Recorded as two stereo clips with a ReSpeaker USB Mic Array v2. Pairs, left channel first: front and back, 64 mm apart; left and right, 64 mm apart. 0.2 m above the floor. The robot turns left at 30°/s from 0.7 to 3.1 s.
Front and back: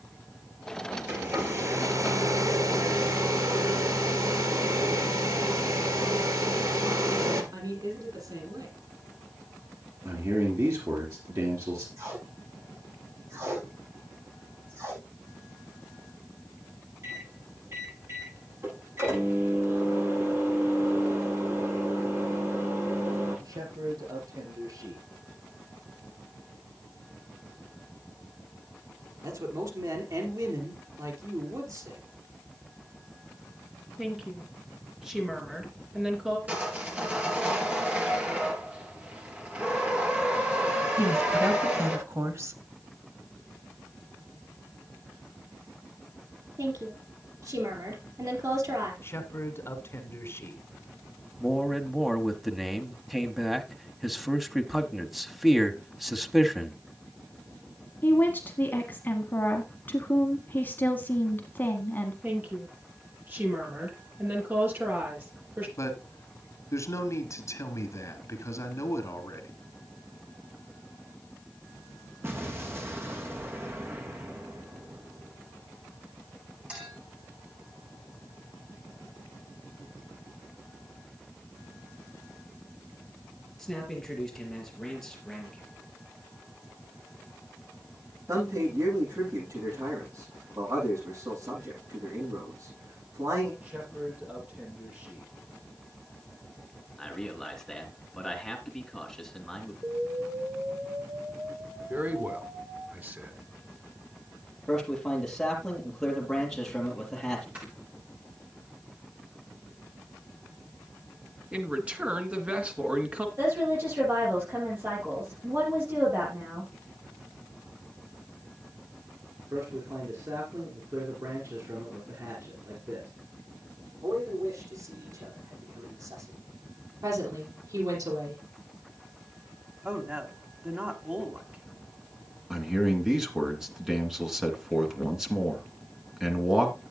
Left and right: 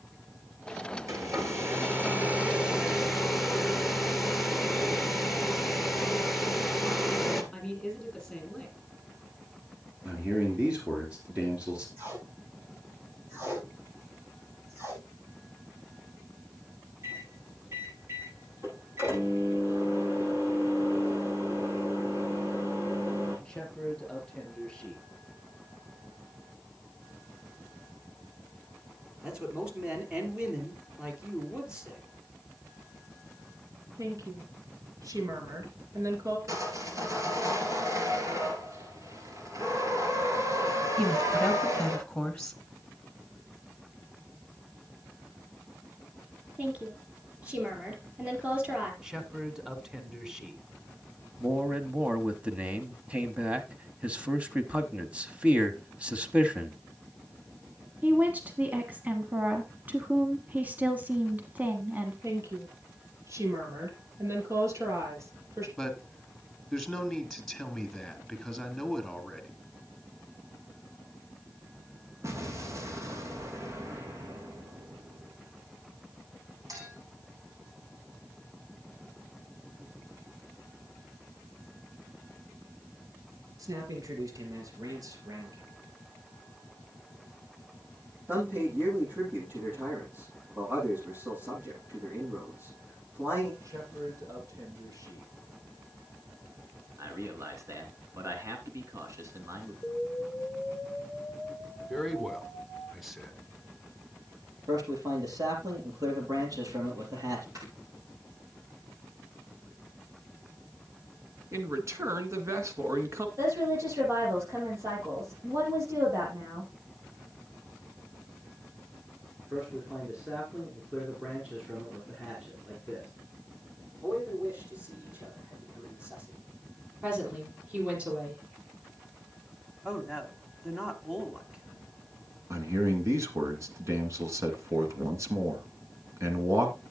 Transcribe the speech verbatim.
I mean, isn't it the same way? On hearing these words, the damsels shepherd of tender sheep. That's what most men and women like you would say. Thank you, she murmured, and then called. He was put out the plate, of course. Thank you, she murmured, and then closed her eyes. Shepherd of tender sheep. More and more with the name came back his first repugnance, fear, suspicion. He went to the ex-emperor, to whom he still seemed thin and... Thank you, she murmured, and then closed her eyes. First... But there's no need to tell me that, because I know it already. Snap introduced him as Rance Ramkin. Some paid yearly tribute to their tyrants, while others were still subject to their inroads. Flying shepherd of tender sheep. I realize that, but I have to be cautious in my move. Very well, I said. First we find a sapling and clear the branches from it with a hatchet. In return, the Vaxlord come. Those religious revivals come in cycles. One was due about now. First we find a sapling and clear the branches from it with a hatchet, like this. Only the wish to see each other had become a necessity. Presently, he went away. Oh no, they're not all like him. On hearing these words, the damsel set forth once more, and walked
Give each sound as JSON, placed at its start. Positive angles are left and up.
{"t": 1.1, "sound": "a hair dryer", "azimuth_deg": -120, "distance_m": 2.0}
{"t": 7.5, "sound": "a man speaking", "azimuth_deg": 175, "distance_m": 6.0}
{"t": 10.1, "sound": "a man speaking", "azimuth_deg": -155, "distance_m": 3.0}
{"t": 12.0, "sound": "tape being pulled", "azimuth_deg": -140, "distance_m": 7.5}
{"t": 17.0, "sound": "a microwave", "azimuth_deg": -140, "distance_m": 9.0}
{"t": 23.4, "sound": "a man speaking", "azimuth_deg": 170, "distance_m": 6.5}
{"t": 29.2, "sound": "a man speaking", "azimuth_deg": -165, "distance_m": 4.0}
{"t": 34.0, "sound": "a woman speaking", "azimuth_deg": -100, "distance_m": 3.5}
{"t": 36.5, "sound": "sawing", "azimuth_deg": -115, "distance_m": 4.0}
{"t": 41.0, "sound": "a woman speaking", "azimuth_deg": 165, "distance_m": 1.9}
{"t": 46.6, "sound": "a woman speaking", "azimuth_deg": -160, "distance_m": 4.5}
{"t": 49.0, "sound": "a man speaking", "azimuth_deg": -15, "distance_m": 1.8}
{"t": 51.4, "sound": "a man speaking", "azimuth_deg": -100, "distance_m": 1.0}
{"t": 58.0, "sound": "a woman speaking", "azimuth_deg": -45, "distance_m": 1.4}
{"t": 62.2, "sound": "a woman speaking", "azimuth_deg": -125, "distance_m": 5.5}
{"t": 65.8, "sound": "a man speaking", "azimuth_deg": 0, "distance_m": 2.5}
{"t": 72.2, "sound": "an explosion", "azimuth_deg": -130, "distance_m": 2.0}
{"t": 76.7, "sound": "a clink", "azimuth_deg": -110, "distance_m": 6.5}
{"t": 83.6, "sound": "a man speaking", "azimuth_deg": -85, "distance_m": 4.0}
{"t": 88.3, "sound": "a man speaking", "azimuth_deg": -145, "distance_m": 10.0}
{"t": 93.6, "sound": "a man speaking", "azimuth_deg": -120, "distance_m": 7.0}
{"t": 97.0, "sound": "a man speaking", "azimuth_deg": -85, "distance_m": 2.5}
{"t": 99.8, "sound": "an explosion", "azimuth_deg": 180, "distance_m": 2.0}
{"t": 101.9, "sound": "a man speaking", "azimuth_deg": -175, "distance_m": 1.8}
{"t": 104.7, "sound": "a man speaking", "azimuth_deg": -85, "distance_m": 5.0}
{"t": 107.5, "sound": "snoring", "azimuth_deg": -115, "distance_m": 6.5}
{"t": 111.5, "sound": "a man speaking", "azimuth_deg": -115, "distance_m": 1.8}
{"t": 113.4, "sound": "a woman speaking", "azimuth_deg": -130, "distance_m": 5.5}
{"t": 119.5, "sound": "a man speaking", "azimuth_deg": -165, "distance_m": 3.0}
{"t": 124.0, "sound": "a man speaking", "azimuth_deg": -155, "distance_m": 9.0}
{"t": 127.0, "sound": "a woman speaking", "azimuth_deg": -160, "distance_m": 5.5}
{"t": 129.8, "sound": "a woman speaking", "azimuth_deg": -150, "distance_m": 1.8}
{"t": 132.5, "sound": "a man speaking", "azimuth_deg": -100, "distance_m": 2.5}